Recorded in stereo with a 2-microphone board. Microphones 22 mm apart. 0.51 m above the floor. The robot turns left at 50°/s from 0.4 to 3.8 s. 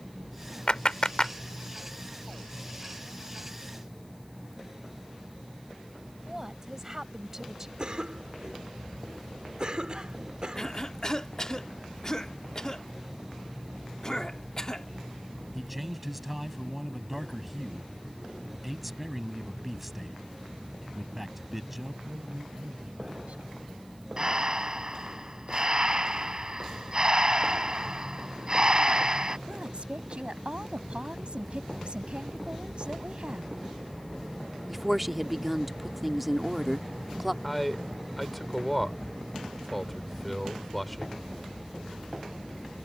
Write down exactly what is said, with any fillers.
What has happened to it? He changed his tie for one of a darker hue, ate sparingly of a beefsteak, went back to Bit Joe. We'll expect you at all the parties and picnics and candy bars that we have. Before she had begun to put things in order, Cla- I... I took a walk, faltered Phil, blushing.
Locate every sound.
0.7 s a clap: 50° left (ahead or behind); by 1.3 s 25° left (ahead or behind)
6.2 s a woman speaking: 25° right (ahead or behind)
7.8 s a cough: 45° right (ahead or behind)
10.6 s a cough: 25° left (ahead or behind)
15.5 s a man speaking: 10° right (ahead or behind)
22.0 s a man speaking: 70° right (ahead or behind)
24.2 s breathing: 35° right (ahead or behind)
29.5 s a woman speaking: 50° right (ahead or behind)
34.7 s a woman speaking: 5° right (ahead or behind)
37.4 s a man speaking: centre (ahead or behind)